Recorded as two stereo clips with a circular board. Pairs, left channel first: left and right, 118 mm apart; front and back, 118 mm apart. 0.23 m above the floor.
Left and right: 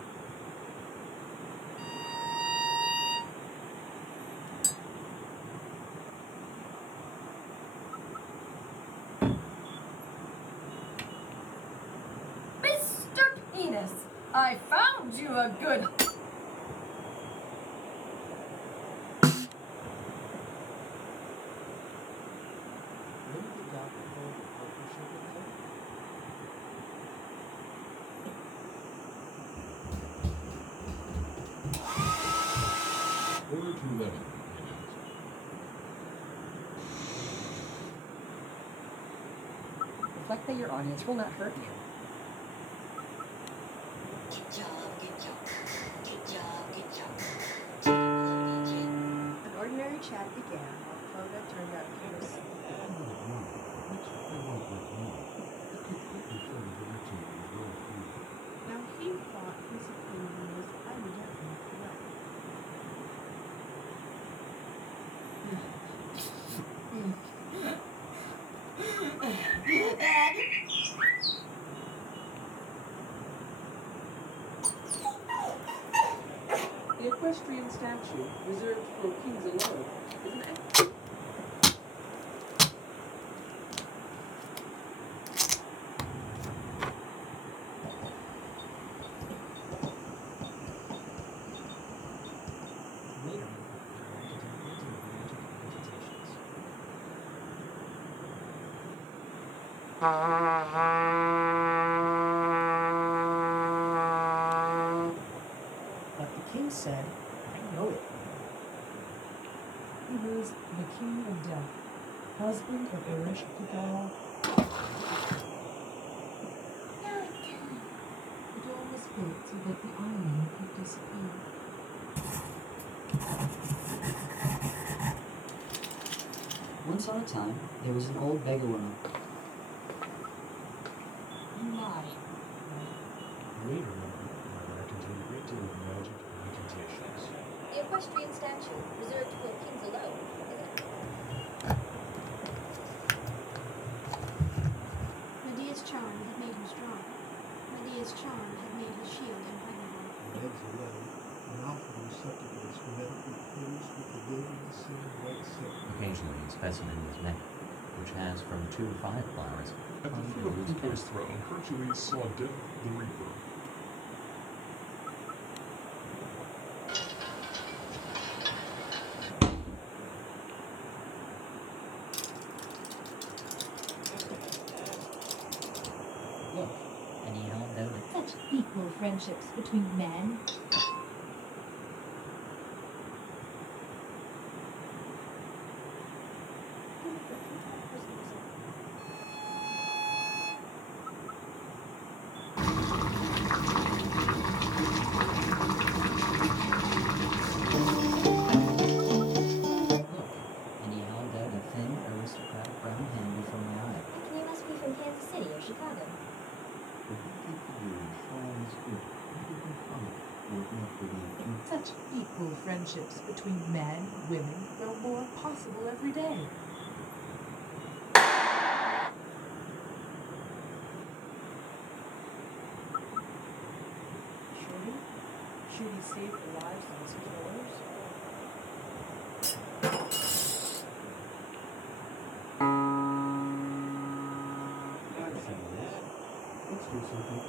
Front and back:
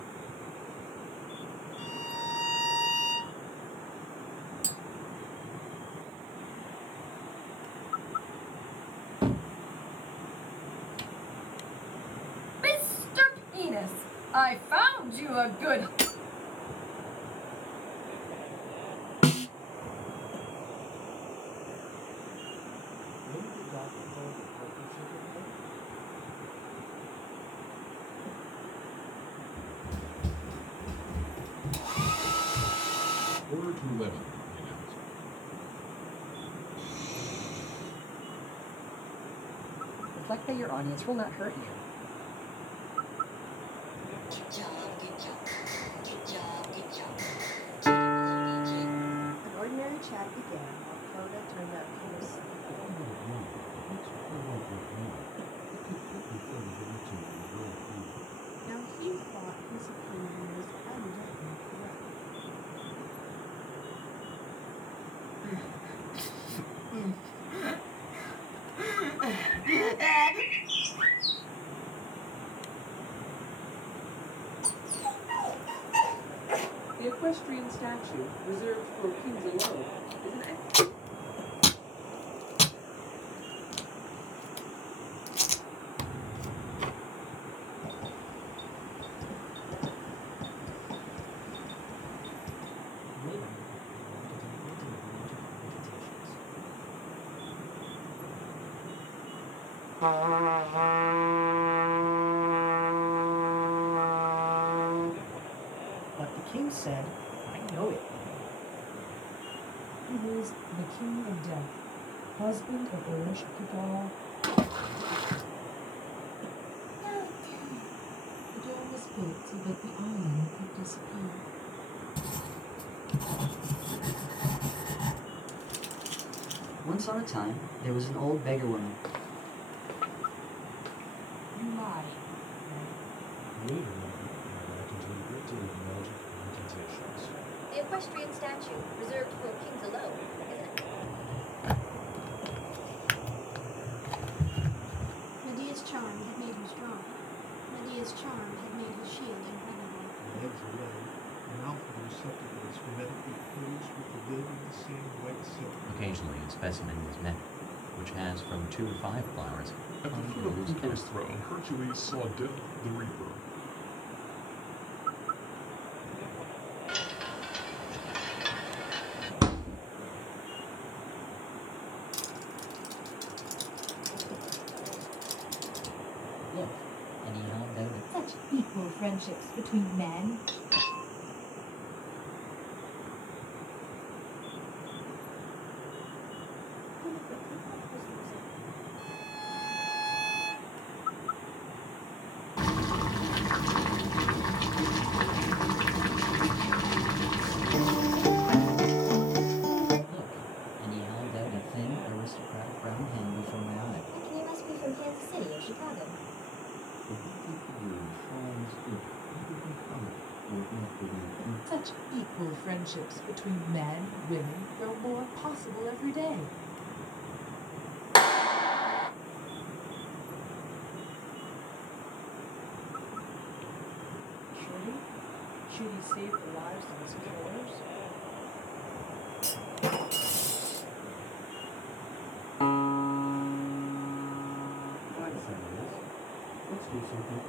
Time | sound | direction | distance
1.8 | a violin | 10° right | 0.8 m
4.6 | tapping | straight behind | 0.6 m
9.2 | a cupboard door | 160° right | 0.5 m
12.6 | a shout | 130° left | 1.0 m
16.0 | breaking glass | 25° right | 2 m
19.2 | a snare drum | 25° right | 0.6 m
23.2 | a man speaking | 115° left | 2 m
29.6 | running footsteps | 25° right | 2.5 m
31.7 | a hair dryer | 25° right | 3 m
33.5 | a man speaking | 130° left | 1.7 m
36.8 | snoring | 25° left | 2.5 m
40.2 | a man speaking | 45° right | 1.0 m
44.3 | singing | 40° left | 1.3 m
47.9 | a piano | 75° right | 1.0 m
49.4 | a woman speaking | straight behind | 1.2 m
52.7 | a man speaking | 170° left | 2 m
58.6 | a woman speaking | 20° left | 1.0 m
65.4 | crying | 80° right | 0.9 m
69.4 | a bird | 10° right | 2.5 m
74.6 | a dog barking | straight ahead | 1.2 m
77.0 | a woman speaking | 45° right | 1.6 m
79.6 | tape being pulled | straight ahead | 0.9 m
86.0 | tearing paper | straight behind | 0.6 m
87.8 | keys jangling | 20° left | 3 m
93.1 | a man speaking | 5° right | 2.5 m
100.0 | a trumpet | 175° right | 0.6 m
106.2 | a man speaking | 115° right | 1.2 m
110.1 | a woman speaking | 145° right | 1.7 m
114.4 | a splash | 135° left | 0.9 m
117.0 | a child speaking | 15° left | 1.1 m
118.5 | a woman speaking | 165° right | 2.5 m
122.2 | writing | 25° right | 0.6 m
125.5 | crumpling | 170° left | 1.5 m
126.8 | a man speaking | 80° left | 1.4 m
129.0 | footsteps | 55° left | 0.6 m
131.5 | a woman speaking | 120° left | 2 m
133.6 | a man speaking | 10° right | 2.5 m
137.7 | a woman speaking | 80° right | 1.4 m
140.8 | a drawer | 60° left | 0.5 m
145.4 | a woman speaking | 135° left | 2 m
150.2 | a man speaking | 95° right | 1.8 m
155.9 | a man speaking | 100° right | 1.2 m
160.0 | a man speaking | 60° right | 1.2 m
166.9 | a chime | 100° right | 1.0 m
169.4 | a thud | 125° right | 0.6 m
172.1 | crushing | 130° left | 2 m
176.5 | a man speaking | 15° right | 1.6 m
178.1 | a woman speaking | 60° right | 1.4 m
180.5 | cutlery clinking | 125° left | 0.7 m
187.0 | a woman speaking | 120° left | 1.5 m
189.0 | a violin | 55° right | 0.9 m
192.6 | boiling | 45° left | 1.2 m
197.7 | a guitar | 65° right | 1.0 m
200.1 | a man speaking | 40° left | 2 m
204.1 | a woman speaking | 140° left | 1.3 m
207.1 | a man speaking | 5° left | 1.8 m
211.7 | a woman speaking | 140° right | 1.4 m
218.2 | a clap | 10° left | 0.9 m
224.5 | a woman speaking | 130° right | 1.0 m
229.4 | a clunk | 25° left | 3 m
232.6 | a piano | 35° left | 0.5 m
235.1 | a man speaking | 50° right | 1.8 m